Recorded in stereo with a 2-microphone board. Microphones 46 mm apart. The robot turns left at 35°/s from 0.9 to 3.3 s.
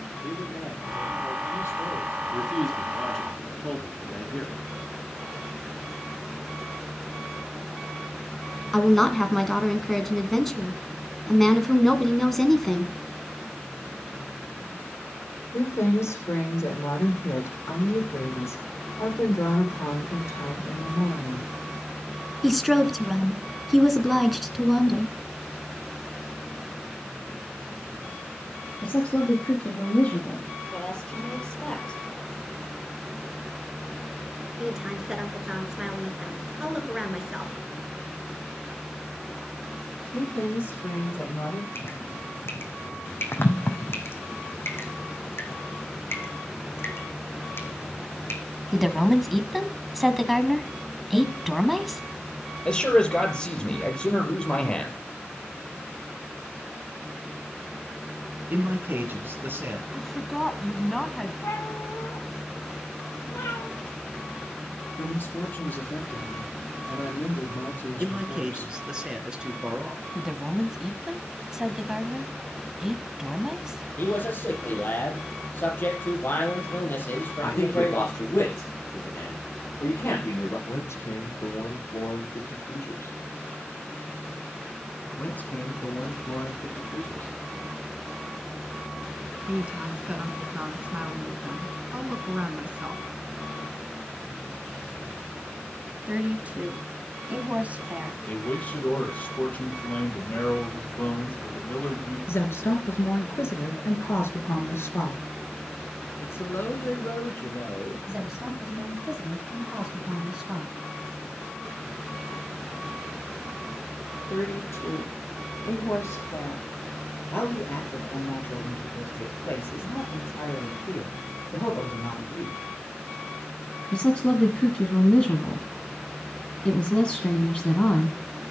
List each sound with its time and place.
0.2 s a man speaking: 130° left, 7.5 m; by 2.2 s 85° left, 7.5 m
2.3 s a man speaking: 165° right, 3 m; by 4.6 s 160° left, 3 m
8.7 s a woman speaking: 5° left (ahead or behind), 2 m
15.5 s a woman speaking: 80° left, 8 m
22.4 s a woman speaking: centre (ahead or behind), 2 m
28.8 s a woman speaking: 40° left (ahead or behind), 6 m
30.7 s a woman speaking: 25° left (ahead or behind), 4.5 m
34.6 s a woman speaking: 15° right (ahead or behind), 3.5 m
40.1 s a woman speaking: 60° left (ahead or behind), 9 m
41.8 s dripping: 60° left (ahead or behind), 1.8 m
48.7 s a woman speaking: centre (ahead or behind), 1.7 m
52.6 s a man speaking: 20° left (ahead or behind), 4.5 m
58.5 s a man speaking: 55° right (ahead or behind), 2.5 m
59.9 s a woman speaking: 5° left (ahead or behind), 1.8 m
61.4 s a cat meowing: 85° left, 4.5 m
65.0 s a man speaking: 45° left (ahead or behind), 7.5 m
68.0 s a man speaking: 20° right (ahead or behind), 3 m
70.2 s a woman speaking: 10° right (ahead or behind), 1.0 m
74.0 s a man speaking: 45° left (ahead or behind), 5 m
77.4 s a man speaking: 65° left (ahead or behind), 6.5 m
80.7 s a man speaking: 75° left (ahead or behind), 4.5 m
85.2 s a man speaking: 40° left (ahead or behind), 2 m
89.5 s a woman speaking: 30° right (ahead or behind), 2 m
96.1 s a woman speaking: 30° right (ahead or behind), 1.7 m
98.3 s a man speaking: 40° left (ahead or behind), 5 m
102.3 s a woman speaking: 65° left (ahead or behind), 3 m
106.2 s a man speaking: 60° left (ahead or behind), 2.5 m
108.1 s a woman speaking: 10° right (ahead or behind), 4 m
114.3 s a woman speaking: 65° left (ahead or behind), 5.5 m
117.3 s a man speaking: 55° left (ahead or behind), 5.5 m
123.9 s a woman speaking: 25° left (ahead or behind), 1.8 m